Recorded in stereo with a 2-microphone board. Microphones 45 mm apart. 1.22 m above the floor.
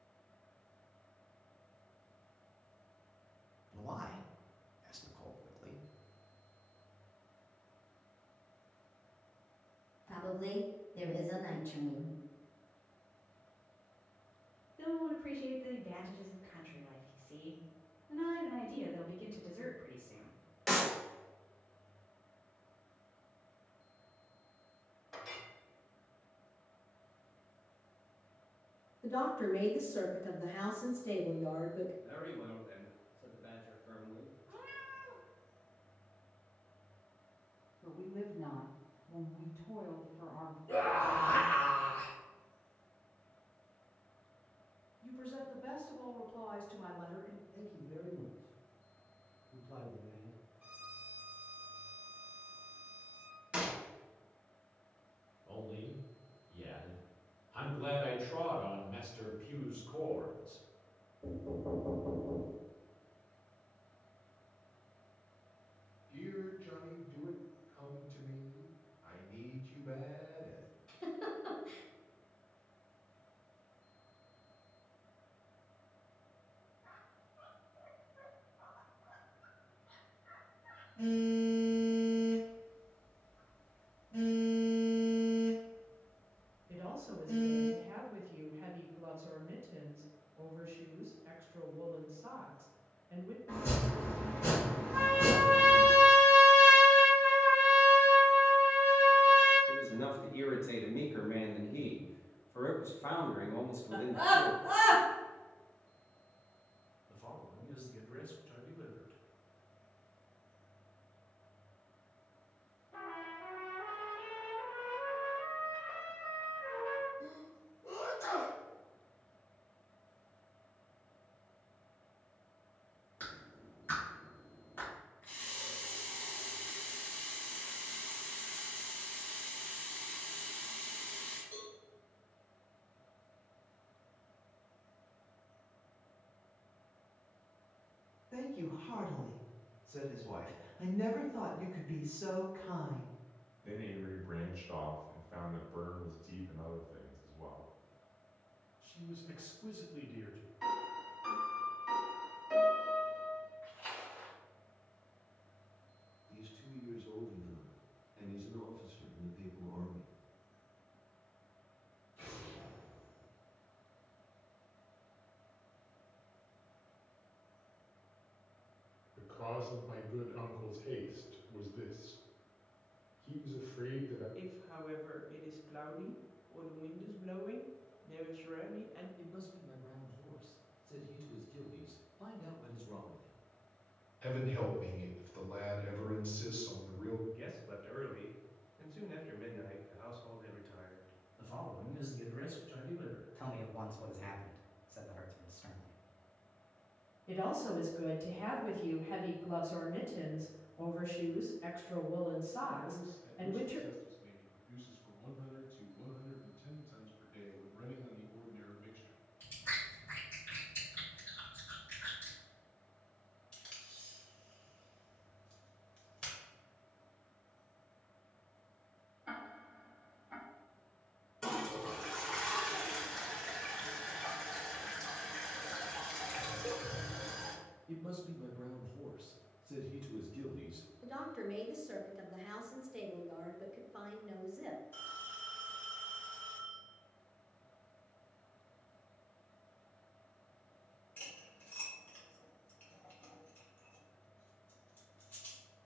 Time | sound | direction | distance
3.7 | a man speaking | centre (ahead or behind) | 0.5 m
10.1 | a woman speaking | 60° left (ahead or behind) | 1.2 m
14.8 | a woman speaking | 70° left (ahead or behind) | 1.4 m
20.7 | a clap | 5° left (ahead or behind) | 0.8 m
25.1 | a clink | 5° left (ahead or behind) | 0.8 m
29.0 | a woman speaking | 85° left | 0.8 m
32.0 | a man speaking | 60° left (ahead or behind) | 0.9 m
34.5 | a cat meowing | 40° right (ahead or behind) | 0.8 m
37.8 | a woman speaking | 85° left | 0.6 m
40.7 | a scream | 70° left (ahead or behind) | 1.6 m
45.0 | a woman speaking | 30° left (ahead or behind) | 0.7 m
47.5 | a man speaking | 70° left (ahead or behind) | 1.7 m
50.6 | a violin | 40° right (ahead or behind) | 0.7 m
53.5 | a gunshot | 30° right (ahead or behind) | 0.8 m
55.5 | a man speaking | 25° left (ahead or behind) | 1.0 m
61.2 | knocking | 5° right (ahead or behind) | 0.9 m
66.1 | a man speaking | 65° left (ahead or behind) | 1.3 m
70.9 | a giggle | 15° left (ahead or behind) | 0.8 m
76.8 | a squeak | 30° left (ahead or behind) | 0.6 m
81.0 | a phone buzzing | 50° left (ahead or behind) | 1.5 m
86.7 | a woman speaking | 65° right (ahead or behind) | 0.7 m
93.5 | chopping | 80° left | 1.1 m
94.9 | a trumpet | 60° right (ahead or behind) | 0.8 m
99.7 | a man speaking | 80° left | 0.7 m
103.9 | a scream | 35° right (ahead or behind) | 1.0 m
107.1 | a man speaking | 35° left (ahead or behind) | 0.7 m
112.9 | a trumpet | 70° left (ahead or behind) | 1.4 m
117.2 | a sneeze | 80° left | 0.9 m
123.2 | a clap | 50° left (ahead or behind) | 1.2 m
125.2 | a running tap | 40° left (ahead or behind) | 0.7 m
131.5 | a cowbell | 55° left (ahead or behind) | 1.7 m
138.3 | a man speaking | 45° left (ahead or behind) | 1.0 m
143.6 | a man speaking | 5° right (ahead or behind) | 1.0 m
148.8 | a man speaking | 60° left (ahead or behind) | 1.0 m
150.6 | a piano | 5° right (ahead or behind) | 0.8 m
153.6 | a splash | 50° left (ahead or behind) | 1.0 m
156.3 | a man speaking | 15° right (ahead or behind) | 1.1 m
162.2 | an explosion | 75° left (ahead or behind) | 1.4 m
169.2 | a man speaking | 65° left (ahead or behind) | 1.6 m
174.3 | a woman speaking | centre (ahead or behind) | 0.6 m
179.2 | a man speaking | 25° left (ahead or behind) | 0.8 m
184.2 | a man speaking | 35° left (ahead or behind) | 0.9 m
187.3 | a man speaking | 10° left (ahead or behind) | 0.9 m
191.4 | a man speaking | 60° left (ahead or behind) | 1.5 m
193.3 | a man speaking | 35° left (ahead or behind) | 0.6 m
197.3 | a woman speaking | 85° left | 1.3 m
202.8 | a man speaking | 60° left (ahead or behind) | 1.8 m
209.4 | chewing | 65° left (ahead or behind) | 1.4 m
213.5 | tape being pulled | 20° left (ahead or behind) | 1.1 m
219.3 | ticking | 25° right (ahead or behind) | 0.7 m
221.4 | a toilet flushing | 15° left (ahead or behind) | 0.6 m
227.9 | a man speaking | 20° right (ahead or behind) | 0.6 m
231.0 | a woman speaking | 15° right (ahead or behind) | 0.5 m
234.9 | a phone ringing | 60° left (ahead or behind) | 1.1 m
241.2 | cutlery clinking | 50° left (ahead or behind) | 0.8 m